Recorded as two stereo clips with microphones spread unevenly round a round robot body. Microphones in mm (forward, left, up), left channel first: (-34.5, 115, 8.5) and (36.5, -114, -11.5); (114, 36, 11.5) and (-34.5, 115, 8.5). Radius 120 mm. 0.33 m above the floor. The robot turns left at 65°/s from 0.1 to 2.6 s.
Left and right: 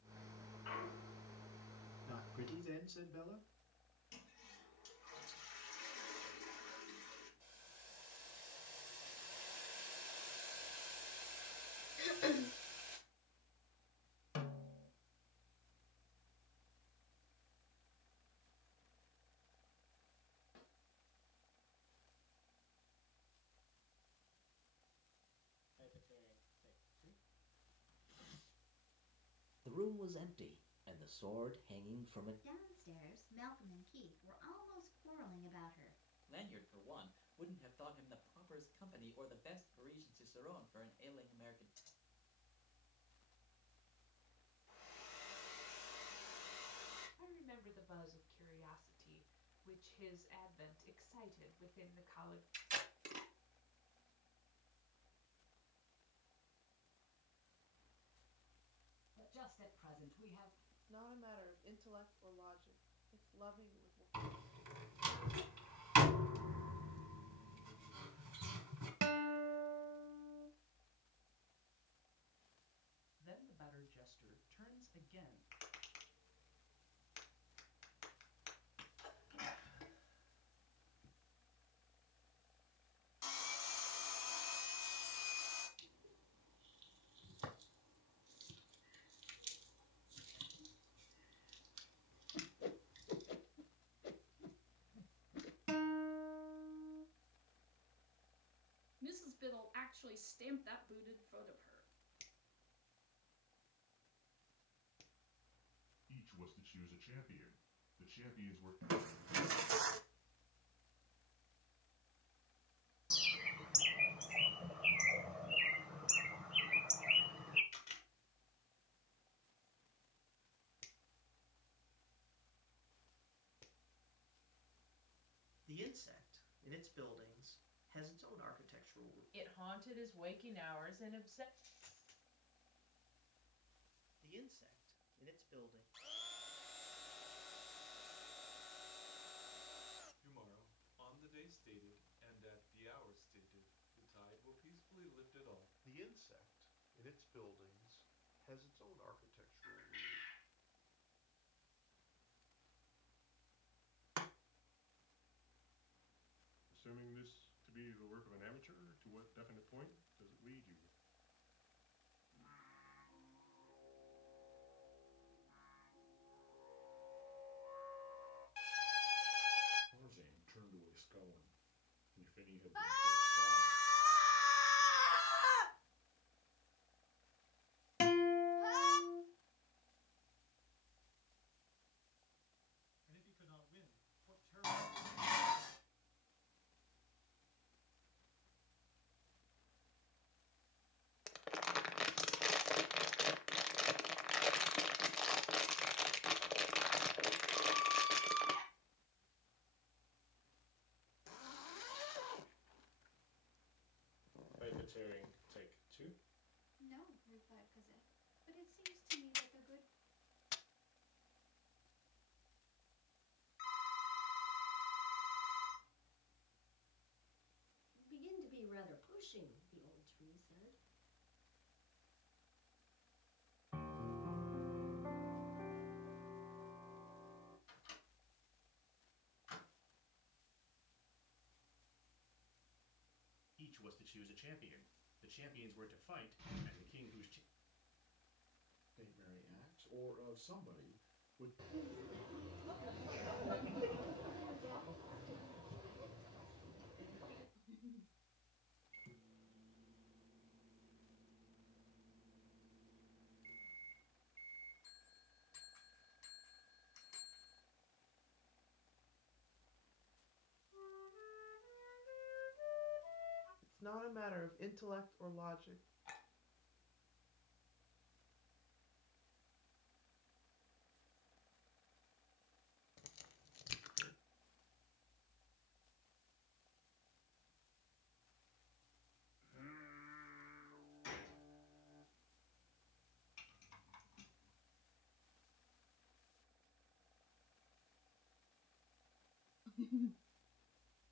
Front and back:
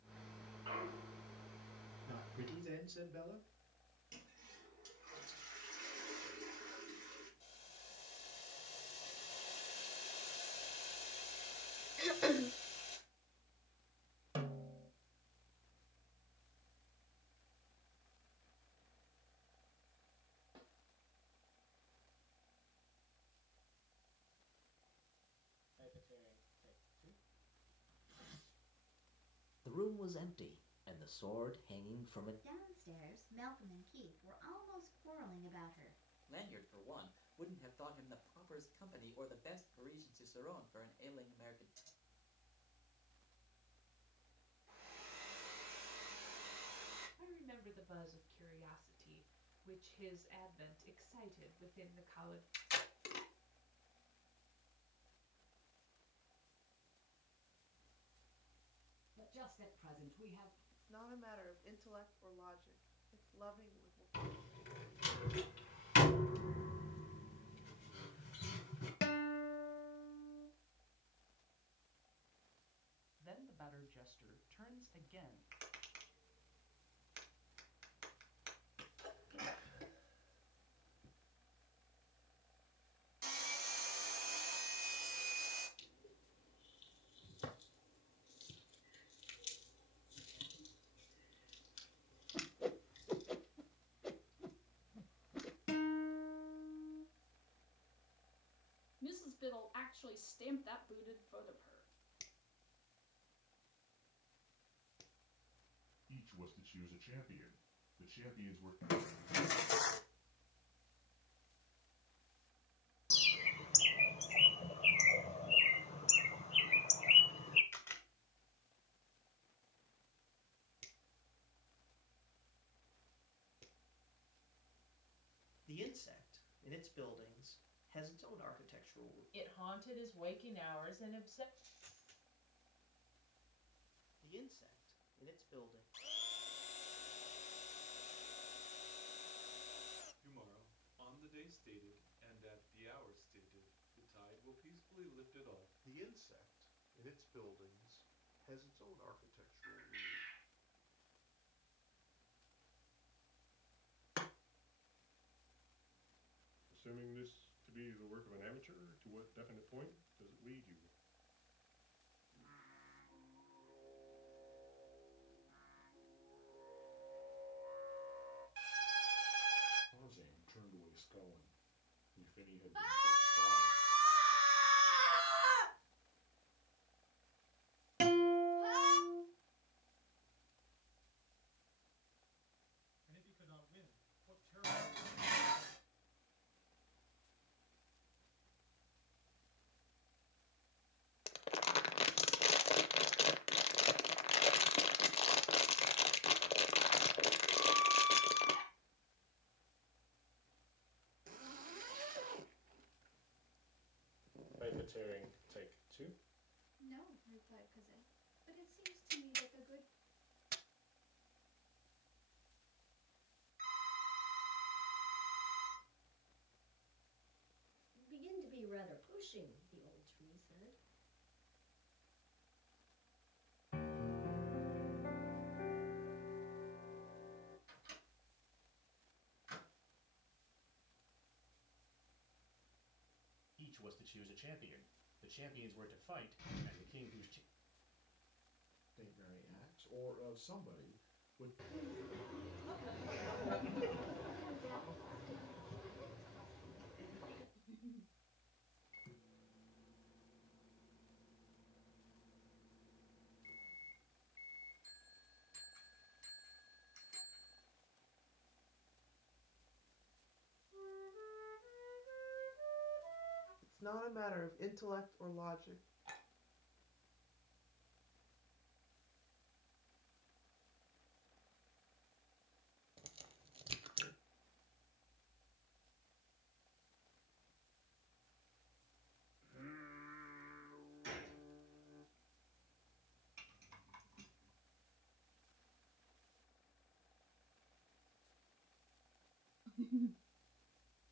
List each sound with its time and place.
0.7 s a clunk: 110° left, 1.5 m; by 1.3 s 65° left, 1.5 m
2.1 s a man speaking: 160° left, 3.5 m; by 3.5 s 125° left, 3.5 m
4.1 s a toilet flushing: 115° left, 2.5 m
7.4 s boiling: straight ahead, 2 m
12.0 s throat clearing: 65° left, 0.9 m
14.3 s a snare drum: 90° left, 1.8 m
20.6 s a snare drum: 100° left, 2 m
25.8 s tearing paper: 145° left, 4 m
29.6 s a man speaking: 50° right, 0.9 m
32.4 s a woman speaking: 150° left, 3 m
36.3 s a man speaking: 25° left, 1.6 m
41.8 s scissors: 125° left, 5 m
44.7 s a hair dryer: 125° left, 3.5 m
47.2 s a woman speaking: 110° left, 3.5 m
52.5 s tape being pulled: 20° right, 1.7 m
59.2 s a man speaking: 110° left, 3.5 m
60.7 s a woman speaking: 120° right, 1.0 m
64.1 s a door slam: 75° right, 2.0 m
69.0 s a guitar: 60° right, 0.5 m
73.2 s a woman speaking: 70° left, 1.9 m
75.5 s tapping: 155° left, 2.5 m
78.8 s a sneeze: 130° left, 3 m
83.2 s sawing: 125° left, 2.5 m
85.8 s crushing: 65° right, 1.8 m
92.3 s a whoosh: 60° left, 0.7 m
95.7 s a guitar: 60° right, 1.4 m
99.0 s a woman speaking: 80° right, 1.2 m
102.2 s a finger snap: 35° left, 1.2 m
106.1 s a man speaking: 100° left, 2.5 m
108.8 s crushing: 45° right, 0.6 m
113.1 s a bird: 10° left, 0.8 m
117.7 s a camera shutter: 45° left, 1.6 m
120.8 s a finger snap: 170° right, 1.2 m
125.7 s a man speaking: 65° right, 1.5 m
129.3 s a woman speaking: 5° left, 2 m
131.6 s a dropped coin: 140° left, 5.5 m
134.2 s a man speaking: 80° right, 1.0 m
135.9 s a blender: 15° left, 0.5 m
140.2 s a man speaking: 145° left, 2.5 m
145.8 s a man speaking: 170° right, 1.6 m
149.6 s a bird: 145° left, 2.5 m
154.2 s chopping: 70° right, 1.3 m
156.7 s a man speaking: 125° left, 1.7 m
162.3 s singing: 140° left, 4.5 m
168.6 s a violin: 170° left, 1.2 m
169.9 s a man speaking: 75° right, 1.6 m
172.8 s a shout: 175° right, 1.3 m
178.0 s a guitar: 155° left, 1.5 m
183.1 s a man speaking: 135° left, 5 m
184.6 s dishes clattering: 175° right, 1.4 m
191.3 s crumpling: 15° left, 0.6 m
197.6 s a squeak: 70° right, 1.8 m
201.3 s a zipper: 110° left, 0.5 m
204.6 s tearing paper: 90° left, 2 m
206.8 s a woman speaking: 125° left, 4 m
208.8 s tearing paper: 120° left, 0.5 m
213.6 s a phone ringing: 120° left, 4 m
217.9 s a woman speaking: 125° left, 4 m
223.7 s a piano: 10° left, 0.8 m
227.7 s a microwave: 135° left, 3 m
233.6 s a man speaking: 95° left, 2 m
236.4 s a thud: 5° right, 1.5 m
239.0 s a man speaking: 55° right, 1.4 m
241.6 s laughter: 115° right, 1.6 m
247.6 s a giggle: 5° right, 2 m
248.9 s a microwave: 70° right, 0.7 m
254.8 s a bell: 115° left, 4 m
260.7 s a flute: 135° left, 4.5 m
263.6 s a woman speaking: 15° left, 0.8 m
266.1 s a clink: 100° left, 2.5 m
273.0 s a crack: 105° left, 0.7 m
279.4 s singing: 130° left, 5.5 m
281.0 s a gunshot: 140° left, 5.5 m
283.4 s a rattle: 130° left, 2.5 m
289.7 s a giggle: 165° right, 0.6 m